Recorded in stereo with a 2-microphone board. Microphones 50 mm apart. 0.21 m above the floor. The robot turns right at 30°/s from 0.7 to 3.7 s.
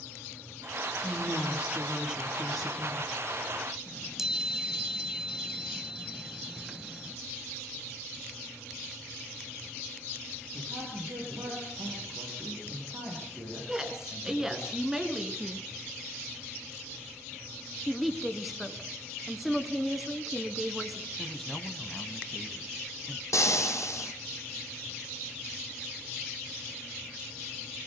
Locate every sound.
1.0 s a woman speaking: 45° right, 4.5 m; by 3.1 s 15° left, 4.5 m
3.9 s a chime: 10° right (ahead or behind), 0.8 m
10.5 s a woman speaking: 50° right (ahead or behind), 8.5 m
13.6 s a woman speaking: 10° right (ahead or behind), 3 m
17.9 s a woman speaking: 5° right (ahead or behind), 1.8 m
21.2 s a man speaking: 5° left (ahead or behind), 1.6 m
23.3 s frying: 70° left (ahead or behind), 2 m